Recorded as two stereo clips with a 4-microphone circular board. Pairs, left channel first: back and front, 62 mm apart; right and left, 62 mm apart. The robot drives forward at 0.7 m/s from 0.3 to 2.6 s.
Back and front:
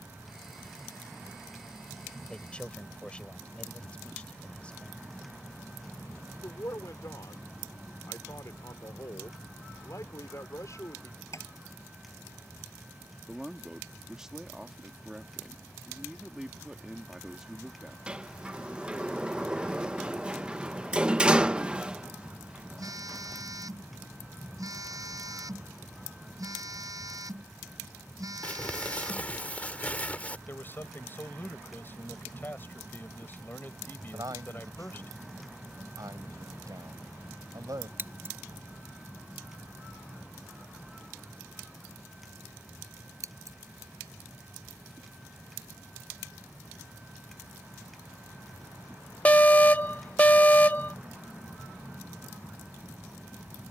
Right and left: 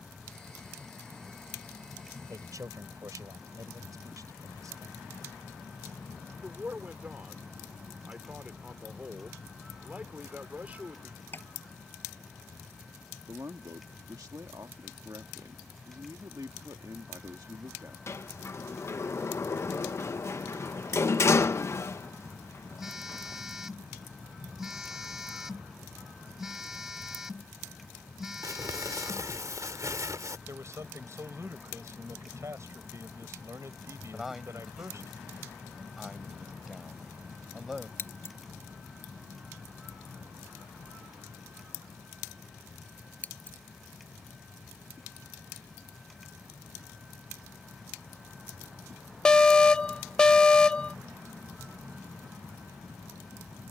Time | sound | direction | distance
2.3 | a man speaking | 110° left | ?
6.4 | a man speaking | 155° left | ?
11.3 | tapping | 145° right | ?
13.3 | a man speaking | 85° left | ?
18.1 | a sliding door | 65° right | ?
22.8 | a phone buzzing | 10° left | ?
28.4 | crumpling | 115° left | ?
30.5 | a man speaking | 130° left | ?
34.1 | a man speaking | 5° left | ?
38.0 | scissors | 45° right | ?
43.2 | scissors | 25° right | ?
49.2 | an alarm | 145° right | ?